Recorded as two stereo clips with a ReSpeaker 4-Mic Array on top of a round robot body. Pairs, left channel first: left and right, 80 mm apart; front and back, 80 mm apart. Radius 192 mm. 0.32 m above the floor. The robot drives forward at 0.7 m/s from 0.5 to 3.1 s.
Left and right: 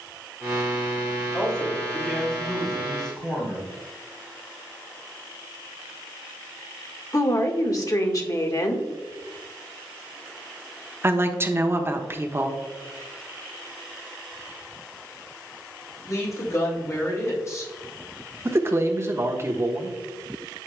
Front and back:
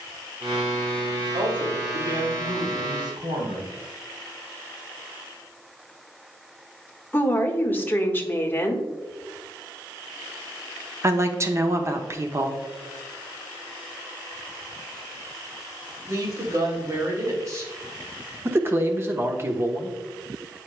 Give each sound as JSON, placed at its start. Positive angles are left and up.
{"t": 1.3, "sound": "a man speaking", "azimuth_deg": 175, "distance_m": 2.0}
{"t": 7.1, "sound": "a woman speaking", "azimuth_deg": 60, "distance_m": 1.5}
{"t": 11.0, "sound": "a woman speaking", "azimuth_deg": -140, "distance_m": 1.1}
{"t": 16.1, "sound": "a woman speaking", "azimuth_deg": 140, "distance_m": 2.5}
{"t": 18.4, "sound": "a man speaking", "azimuth_deg": -135, "distance_m": 1.1}